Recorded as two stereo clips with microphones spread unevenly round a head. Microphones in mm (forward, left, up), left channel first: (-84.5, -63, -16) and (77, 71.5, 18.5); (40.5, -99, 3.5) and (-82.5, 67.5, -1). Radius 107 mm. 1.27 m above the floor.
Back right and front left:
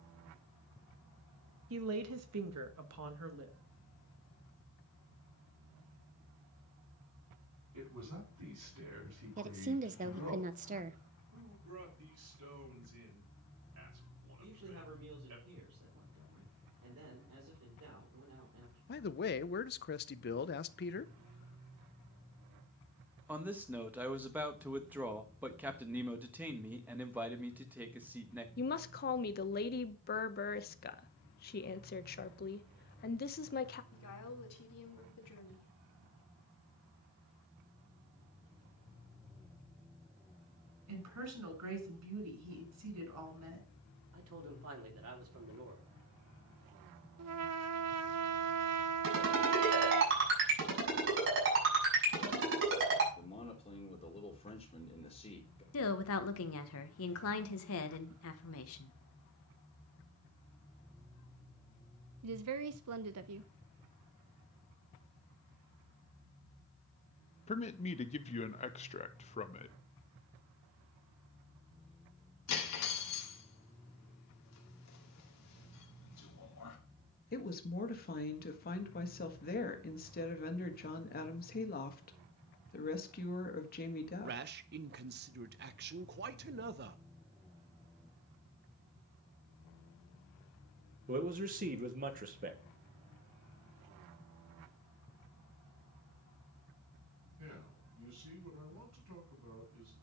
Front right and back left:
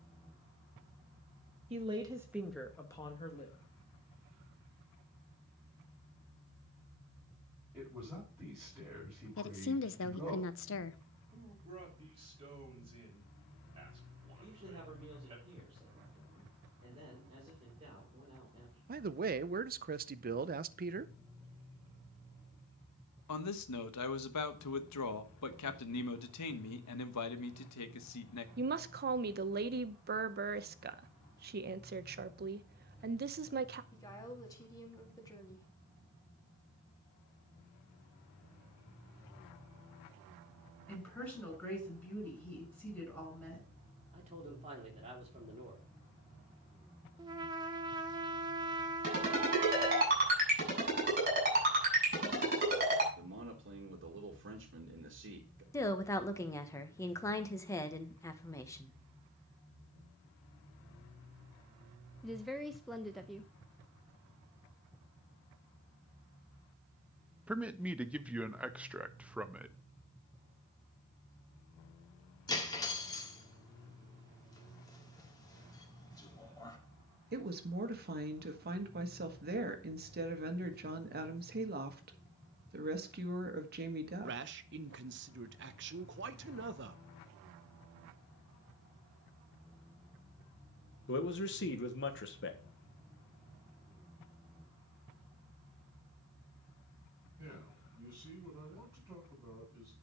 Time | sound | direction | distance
1.7 | a woman speaking | 60° left | 1.4 m
7.7 | a man speaking | 40° left | 5.5 m
9.4 | a woman speaking | 20° right | 0.6 m
11.3 | a man speaking | 60° left | 6.5 m
14.4 | a man speaking | 60° left | 4 m
18.9 | a man speaking | 175° left | 0.6 m
23.3 | a man speaking | 40° right | 1.2 m
28.6 | a woman speaking | 170° left | 0.8 m
33.9 | a woman speaking | 125° right | 2.5 m
40.9 | a woman speaking | 30° left | 5.5 m
44.1 | a man speaking | 65° left | 3 m
47.2 | a trumpet | 55° left | 0.7 m
49.0 | a ringtone | 75° left | 6.5 m
53.2 | a man speaking | 160° left | 1.7 m
55.7 | a woman speaking | 130° right | 1.3 m
62.2 | a woman speaking | 35° left | 0.6 m
67.5 | a man speaking | 155° right | 0.7 m
72.5 | cutlery clinking | 125° right | 2 m
77.3 | a woman speaking | 170° left | 1.4 m
84.2 | a man speaking | 85° left | 0.7 m
91.1 | a man speaking | 15° right | 1.4 m
97.4 | a man speaking | 45° left | 6 m